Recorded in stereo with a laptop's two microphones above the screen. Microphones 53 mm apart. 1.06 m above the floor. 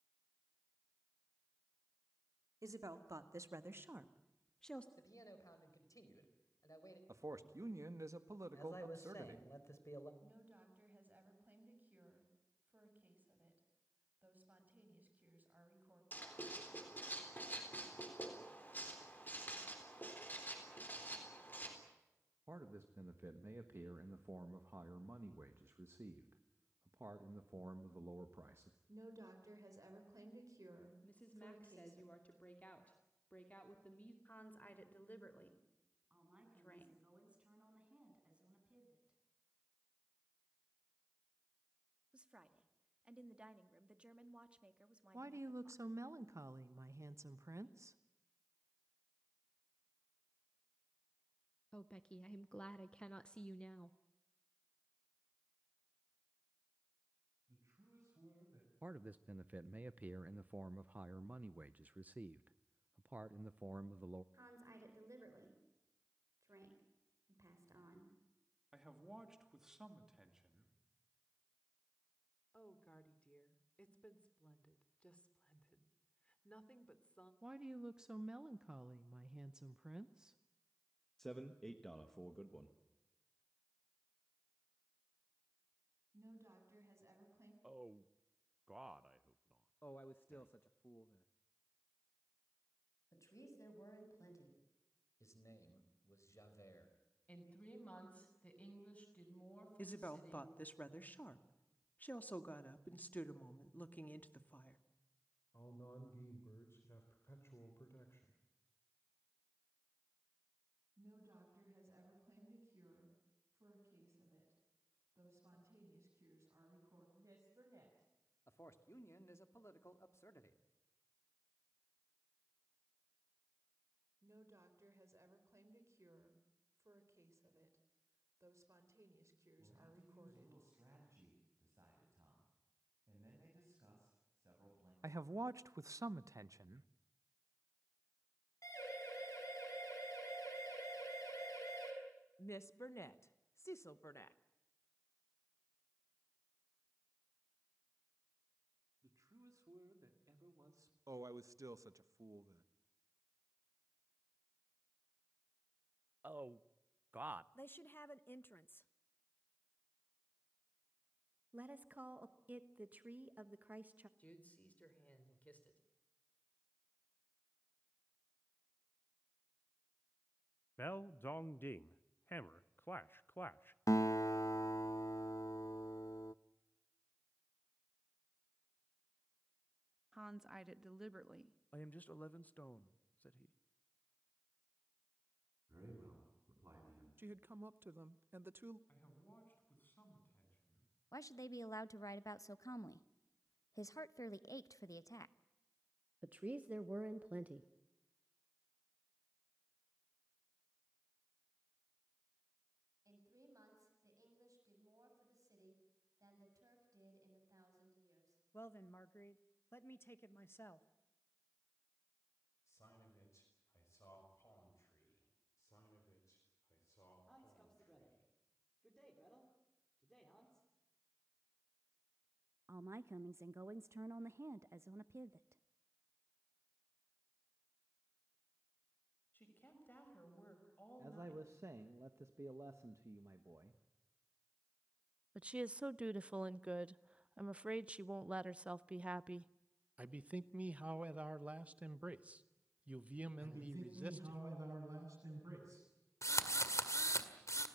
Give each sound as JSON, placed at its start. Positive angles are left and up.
{"t": 2.6, "sound": "a woman speaking", "side_deg": -80, "distance_m": 2.5}
{"t": 5.0, "sound": "a man speaking", "side_deg": 90, "distance_m": 4.5}
{"t": 7.1, "sound": "a man speaking", "side_deg": -65, "distance_m": 1.7}
{"t": 8.5, "sound": "a man speaking", "side_deg": 55, "distance_m": 4.0}
{"t": 10.2, "sound": "a woman speaking", "side_deg": -30, "distance_m": 7.0}
{"t": 16.1, "sound": "writing", "side_deg": 35, "distance_m": 3.5}
{"t": 22.5, "sound": "a man speaking", "side_deg": -50, "distance_m": 1.3}
{"t": 28.9, "sound": "a woman speaking", "side_deg": -85, "distance_m": 3.5}
{"t": 31.0, "sound": "a woman speaking", "side_deg": 25, "distance_m": 2.5}
{"t": 34.2, "sound": "a woman speaking", "side_deg": 30, "distance_m": 3.5}
{"t": 36.1, "sound": "a woman speaking", "side_deg": -20, "distance_m": 9.5}
{"t": 42.1, "sound": "a woman speaking", "side_deg": -20, "distance_m": 2.0}
{"t": 45.1, "sound": "a woman speaking", "side_deg": -60, "distance_m": 1.1}
{"t": 51.7, "sound": "a woman speaking", "side_deg": 20, "distance_m": 0.8}
{"t": 57.5, "sound": "a man speaking", "side_deg": -65, "distance_m": 8.0}
{"t": 58.8, "sound": "a man speaking", "side_deg": -30, "distance_m": 0.6}
{"t": 64.3, "sound": "a woman speaking", "side_deg": -65, "distance_m": 4.0}
{"t": 68.7, "sound": "a man speaking", "side_deg": -10, "distance_m": 2.5}
{"t": 72.5, "sound": "a woman speaking", "side_deg": 20, "distance_m": 2.5}
{"t": 77.4, "sound": "a woman speaking", "side_deg": -10, "distance_m": 0.7}
{"t": 81.2, "sound": "a man speaking", "side_deg": 10, "distance_m": 1.2}
{"t": 86.1, "sound": "a woman speaking", "side_deg": -55, "distance_m": 8.0}
{"t": 87.6, "sound": "a man speaking", "side_deg": -10, "distance_m": 0.5}
{"t": 89.8, "sound": "a man speaking", "side_deg": 40, "distance_m": 0.7}
{"t": 93.1, "sound": "a woman speaking", "side_deg": 65, "distance_m": 7.0}
{"t": 95.2, "sound": "a man speaking", "side_deg": 65, "distance_m": 4.0}
{"t": 97.3, "sound": "a woman speaking", "side_deg": 25, "distance_m": 5.0}
{"t": 99.8, "sound": "a woman speaking", "side_deg": 30, "distance_m": 2.0}
{"t": 105.5, "sound": "a man speaking", "side_deg": 50, "distance_m": 3.5}
{"t": 111.0, "sound": "a woman speaking", "side_deg": -65, "distance_m": 7.5}
{"t": 117.2, "sound": "a woman speaking", "side_deg": -85, "distance_m": 6.0}
{"t": 118.5, "sound": "a man speaking", "side_deg": 55, "distance_m": 2.0}
{"t": 124.2, "sound": "a woman speaking", "side_deg": -60, "distance_m": 4.0}
{"t": 129.6, "sound": "a man speaking", "side_deg": -60, "distance_m": 7.0}
{"t": 135.0, "sound": "a man speaking", "side_deg": -70, "distance_m": 0.7}
{"t": 138.6, "sound": "a siren", "side_deg": 75, "distance_m": 7.5}
{"t": 142.4, "sound": "a woman speaking", "side_deg": 55, "distance_m": 1.0}
{"t": 149.0, "sound": "a man speaking", "side_deg": -75, "distance_m": 2.5}
{"t": 151.1, "sound": "a man speaking", "side_deg": -75, "distance_m": 1.0}
{"t": 156.2, "sound": "a man speaking", "side_deg": -35, "distance_m": 0.7}
{"t": 157.6, "sound": "a woman speaking", "side_deg": 40, "distance_m": 0.9}
{"t": 161.5, "sound": "a woman speaking", "side_deg": -30, "distance_m": 1.3}
{"t": 164.2, "sound": "a man speaking", "side_deg": 25, "distance_m": 4.5}
{"t": 170.8, "sound": "a man speaking", "side_deg": 40, "distance_m": 0.5}
{"t": 173.9, "sound": "a guitar", "side_deg": 70, "distance_m": 0.6}
{"t": 180.1, "sound": "a woman speaking", "side_deg": -10, "distance_m": 1.1}
{"t": 181.7, "sound": "a man speaking", "side_deg": 25, "distance_m": 1.0}
{"t": 185.7, "sound": "a man speaking", "side_deg": -50, "distance_m": 8.0}
{"t": 187.2, "sound": "a woman speaking", "side_deg": -40, "distance_m": 0.8}
{"t": 188.9, "sound": "a man speaking", "side_deg": 35, "distance_m": 9.5}
{"t": 191.1, "sound": "a woman speaking", "side_deg": 75, "distance_m": 0.9}
{"t": 196.2, "sound": "a woman speaking", "side_deg": -30, "distance_m": 0.8}
{"t": 203.1, "sound": "a woman speaking", "side_deg": -80, "distance_m": 7.5}
{"t": 208.5, "sound": "a man speaking", "side_deg": 45, "distance_m": 1.4}
{"t": 212.7, "sound": "a man speaking", "side_deg": 65, "distance_m": 6.0}
{"t": 215.6, "sound": "a man speaking", "side_deg": 70, "distance_m": 4.5}
{"t": 217.3, "sound": "a man speaking", "side_deg": 15, "distance_m": 3.0}
{"t": 222.7, "sound": "a woman speaking", "side_deg": -55, "distance_m": 0.6}
{"t": 229.3, "sound": "a woman speaking", "side_deg": 35, "distance_m": 6.0}
{"t": 231.0, "sound": "a man speaking", "side_deg": -60, "distance_m": 1.1}
{"t": 235.3, "sound": "a woman speaking", "side_deg": -20, "distance_m": 0.5}
{"t": 240.0, "sound": "a man speaking", "side_deg": -25, "distance_m": 0.8}
{"t": 243.4, "sound": "a man speaking", "side_deg": -80, "distance_m": 9.0}
{"t": 246.2, "sound": "a drill", "side_deg": 60, "distance_m": 2.0}